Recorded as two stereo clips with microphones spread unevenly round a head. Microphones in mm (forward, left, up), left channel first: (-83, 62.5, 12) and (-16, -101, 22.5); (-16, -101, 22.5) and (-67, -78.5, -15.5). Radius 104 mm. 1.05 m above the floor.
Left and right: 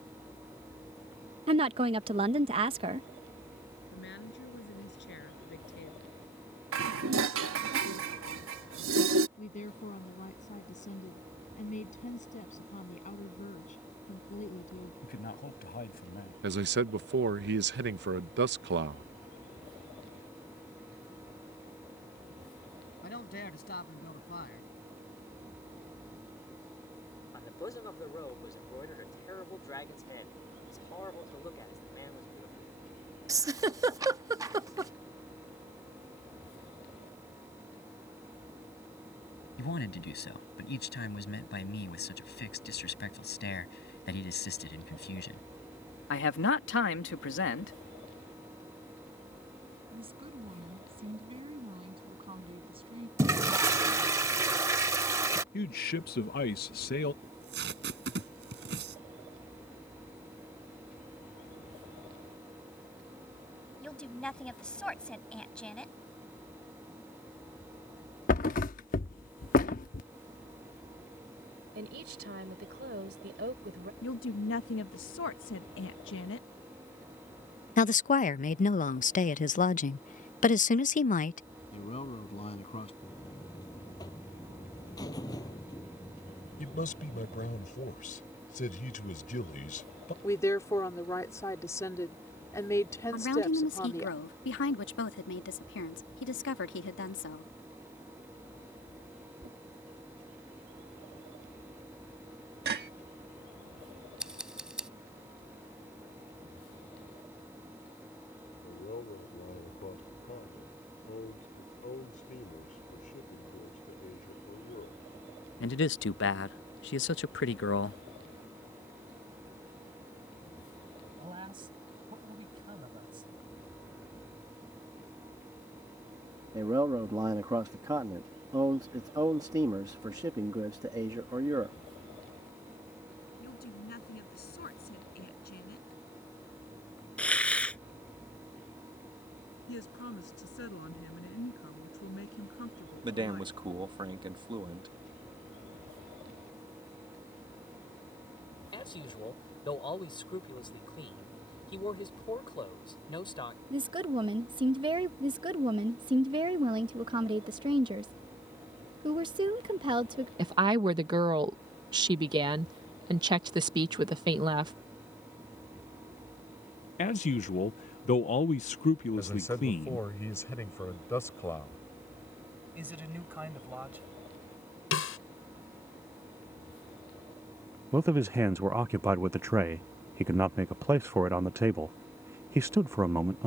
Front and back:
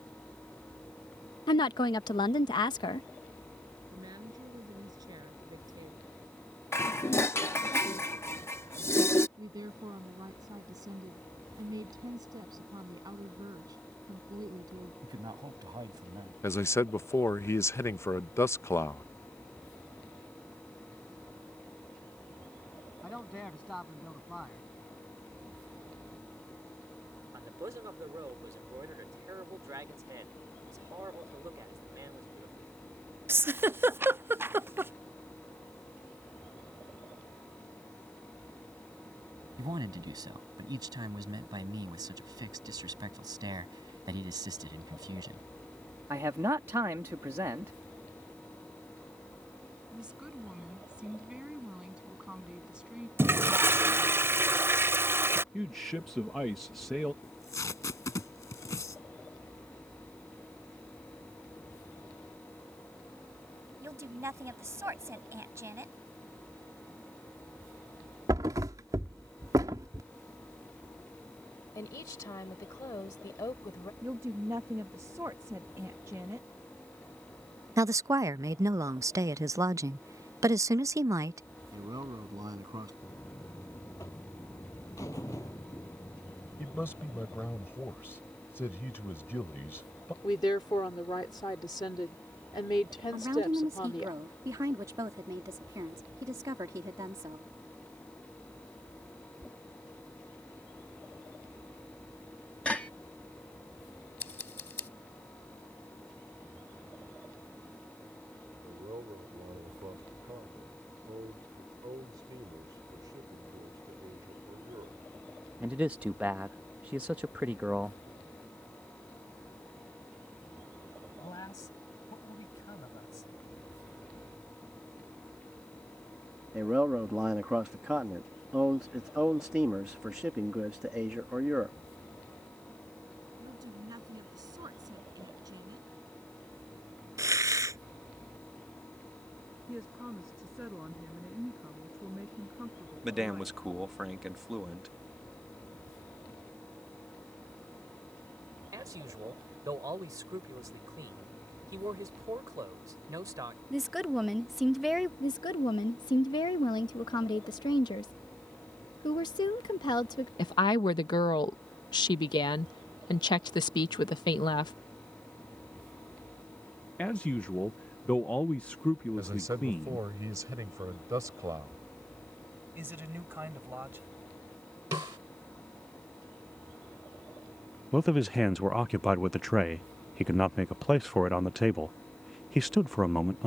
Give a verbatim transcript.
I'm not going up to London to ask her. The manager was in his chair at the big table. We therefore on the right side descended and made ten steps upon the outer verge, completely to... We could not hope to hide from the night. As I said before, he is heading for a dust cloud. I don't dare to stop and build a fire. On the bosom of the robe was embroidered a terrible dragon's head. It's horrible to look at as the man was beautiful. He wanted to do so, but each time was met by me with such a fixed, disrespectful stare that he desisted in confusion. I have not time to present. This good woman seemed very willing to accommodate the stranger. Huge ships of ice sail. You'll do nothing of the sort, said Aunt Janet. And each time at the close, the oak with... You'll do nothing of the sort, said Aunt Janet. Now the squire made no long stay at his lodging, but as soon as he might... The railroad line crossed the... It must be my brown horse, said he to his gillies. We therefore on the right side descended, and made ten Around steps him in the upon the... grove, behind which both had made disappearance, he discovered he had done so. And it is too bad. She is such a pretty girl. Alas, what will become of us? A railroad line across the continent owns its own steamers for shipping goods to Asia or Europe. You'll do nothing of the sort, said Aunt Janet. He has promised to settle on him an income which will make him comfortable. Madame was cool, frank, and fluent. As usual, though always scrupulously clean, he wore his poor clothes, no stock. This good woman seemed very this good woman seemed very willing to accommodate the strangers, who were soon compelled to... If I were the girl, she began, and checked the speech with a faint laugh. As usual, though always scrupulously clean... As I said clean, before, he is heading for a dust cloud. Is it a new kind of lodging? Both of his hands were occupied with the tray. He could not make a place for it on the table. He stood for a moment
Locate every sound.
1.5 s a woman speaking: straight ahead
3.9 s a woman speaking: 135° left
6.7 s dishes clattering: 60° right
9.4 s a woman speaking: 160° left
15.0 s a man speaking: 150° left
16.4 s a man speaking: 85° right
23.0 s a man speaking: 60° left
27.3 s a man speaking: 175° right
33.3 s a giggle: 115° right
39.6 s a man speaking: 140° left
46.1 s a man speaking: 105° left
49.9 s a woman speaking: 125° right
53.2 s a toilet flushing: 120° right
55.5 s a man speaking: 90° left
57.2 s tape being pulled: 25° right
63.8 s a woman speaking: 160° right
68.3 s a thud: 80° left
71.8 s a woman speaking: 20° right
74.0 s a woman speaking: 95° left
77.8 s a woman speaking: 160° left
81.7 s a man speaking: 170° left
83.0 s a buzzer: 40° left
86.6 s a man speaking: 55° left
90.2 s a woman speaking: 35° left
93.1 s a woman speaking: 115° left
99.4 s knocking: 95° right
104.2 s scissors: 20° left
108.6 s a man speaking: 155° left
115.6 s a man speaking: 80° left
121.2 s a man speaking: straight ahead
126.5 s a man speaking: 140° right
133.4 s a woman speaking: 145° left
137.2 s a hiss: 165° right
139.7 s a woman speaking: 70° left
143.0 s a man speaking: 130° right
148.7 s a man speaking: 175° left
153.7 s a woman speaking: 130° right
155.2 s a woman speaking: straight ahead
160.4 s a woman speaking: 5° left
167.0 s a man speaking: 85° left
169.2 s a man speaking: 170° right
172.8 s a man speaking: 145° right
174.9 s a snare drum: 90° left
177.9 s a man speaking: 145° right